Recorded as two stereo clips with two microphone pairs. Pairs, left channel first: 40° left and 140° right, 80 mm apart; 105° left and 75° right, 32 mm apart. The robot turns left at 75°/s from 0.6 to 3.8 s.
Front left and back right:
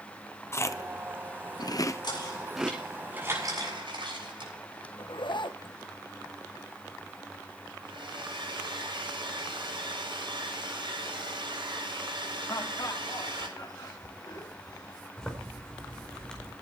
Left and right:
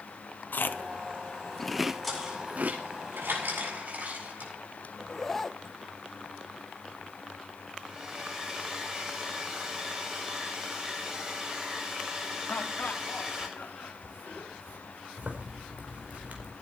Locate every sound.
0.5 s chewing: 95° left, 0.8 m; by 2.8 s 70° right, 0.8 m
2.0 s knocking: 15° left, 7 m; by 4.5 s 120° right, 7 m
5.0 s a zipper: 20° left, 0.9 m
7.8 s a hair dryer: 155° right, 7 m
12.5 s laughter: 80° left, 2.5 m
15.2 s a zipper: 40° right, 4.5 m